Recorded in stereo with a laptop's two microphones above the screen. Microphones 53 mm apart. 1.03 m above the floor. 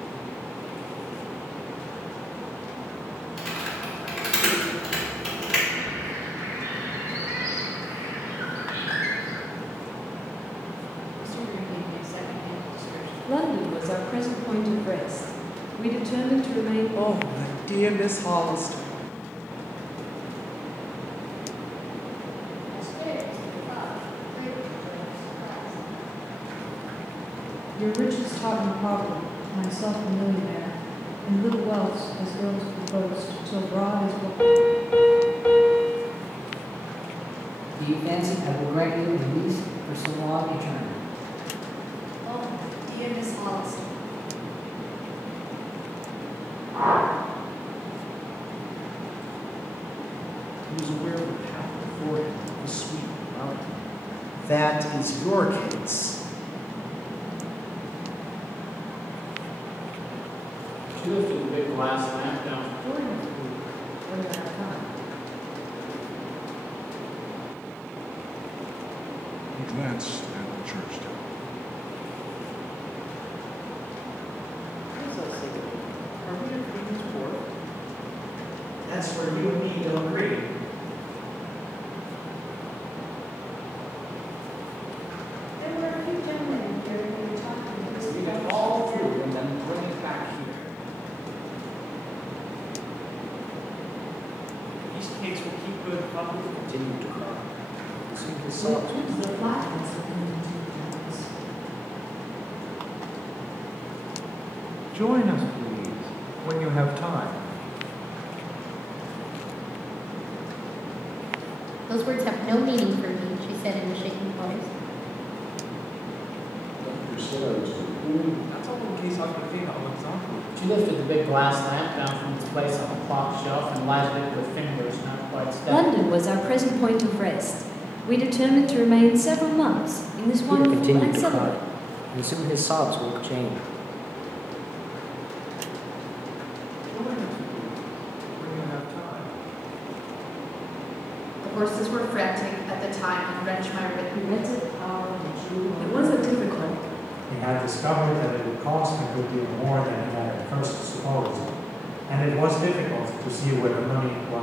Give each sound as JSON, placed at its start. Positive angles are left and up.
{"t": 3.4, "sound": "typing on a keyboard", "side_deg": -10, "distance_m": 2.0}
{"t": 5.7, "sound": "a bird", "side_deg": -85, "distance_m": 1.6}
{"t": 11.2, "sound": "a woman speaking", "side_deg": -70, "distance_m": 2.0}
{"t": 13.3, "sound": "a woman speaking", "side_deg": 10, "distance_m": 0.8}
{"t": 16.9, "sound": "a woman speaking", "side_deg": 40, "distance_m": 0.8}
{"t": 22.7, "sound": "a woman speaking", "side_deg": -70, "distance_m": 2.5}
{"t": 27.8, "sound": "a woman speaking", "side_deg": 0, "distance_m": 0.9}
{"t": 34.4, "sound": "a piano", "side_deg": 20, "distance_m": 0.9}
{"t": 37.8, "sound": "a man speaking", "side_deg": -85, "distance_m": 1.8}
{"t": 42.2, "sound": "a woman speaking", "side_deg": -75, "distance_m": 1.6}
{"t": 46.7, "sound": "a whoosh", "side_deg": -50, "distance_m": 1.7}
{"t": 50.7, "sound": "a man speaking", "side_deg": 20, "distance_m": 0.7}
{"t": 54.3, "sound": "a man speaking", "side_deg": 45, "distance_m": 0.9}
{"t": 61.0, "sound": "a man speaking", "side_deg": -40, "distance_m": 3.0}
{"t": 62.8, "sound": "a man speaking", "side_deg": -40, "distance_m": 0.8}
{"t": 69.6, "sound": "a man speaking", "side_deg": -20, "distance_m": 0.6}
{"t": 75.0, "sound": "a man speaking", "side_deg": 30, "distance_m": 0.9}
{"t": 78.9, "sound": "a man speaking", "side_deg": -75, "distance_m": 2.0}
{"t": 85.6, "sound": "a woman speaking", "side_deg": -80, "distance_m": 2.5}
{"t": 88.1, "sound": "a man speaking", "side_deg": -70, "distance_m": 1.6}
{"t": 94.9, "sound": "a man speaking", "side_deg": -20, "distance_m": 1.5}
{"t": 96.3, "sound": "a man speaking", "side_deg": -45, "distance_m": 1.2}
{"t": 98.6, "sound": "a woman speaking", "side_deg": -70, "distance_m": 2.0}
{"t": 104.9, "sound": "a man speaking", "side_deg": -25, "distance_m": 0.8}
{"t": 111.9, "sound": "a woman speaking", "side_deg": -25, "distance_m": 0.7}
{"t": 116.8, "sound": "a man speaking", "side_deg": 5, "distance_m": 1.6}
{"t": 118.5, "sound": "a man speaking", "side_deg": 65, "distance_m": 0.9}
{"t": 120.6, "sound": "a man speaking", "side_deg": -55, "distance_m": 1.1}
{"t": 125.7, "sound": "a woman speaking", "side_deg": 0, "distance_m": 1.1}
{"t": 130.5, "sound": "a man speaking", "side_deg": -35, "distance_m": 0.6}
{"t": 136.9, "sound": "a man speaking", "side_deg": -25, "distance_m": 2.0}
{"t": 141.4, "sound": "a woman speaking", "side_deg": 0, "distance_m": 2.5}
{"t": 144.1, "sound": "a woman speaking", "side_deg": -30, "distance_m": 1.2}
{"t": 145.8, "sound": "a woman speaking", "side_deg": 5, "distance_m": 2.5}
{"t": 147.3, "sound": "a man speaking", "side_deg": -70, "distance_m": 1.8}